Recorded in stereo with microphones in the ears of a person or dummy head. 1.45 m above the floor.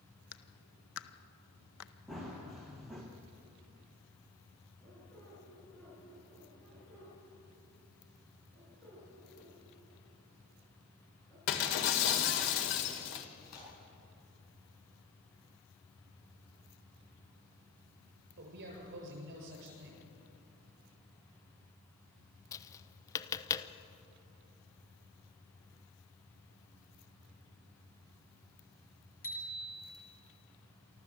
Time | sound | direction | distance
0.3 | a clap | 75° left (ahead or behind) | 0.8 m
2.1 | running footsteps | 5° right (ahead or behind) | 3.5 m
4.8 | a squeak | 5° left (ahead or behind) | 10 m
11.5 | breaking glass | 60° left (ahead or behind) | 2 m
13.4 | tearing paper | 50° left (ahead or behind) | 7.5 m
18.4 | a man speaking | 65° right (ahead or behind) | 8 m
22.5 | tapping | 20° left (ahead or behind) | 0.7 m
29.2 | a bicycle bell | 45° left (ahead or behind) | 2.5 m